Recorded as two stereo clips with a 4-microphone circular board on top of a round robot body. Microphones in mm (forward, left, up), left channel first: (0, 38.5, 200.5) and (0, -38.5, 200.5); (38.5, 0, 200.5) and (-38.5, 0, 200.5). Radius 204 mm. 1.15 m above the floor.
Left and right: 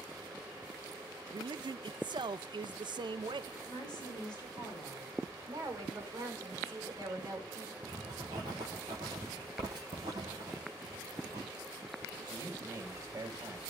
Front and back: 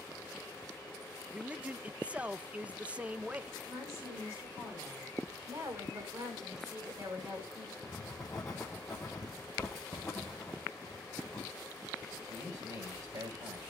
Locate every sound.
1.3 s a man speaking: 105° right, 0.5 m
3.6 s a woman speaking: 125° left, 7.5 m
5.5 s a woman speaking: 140° right, 5 m
7.8 s writing: 90° right, 0.8 m
12.3 s a man speaking: 145° right, 5.5 m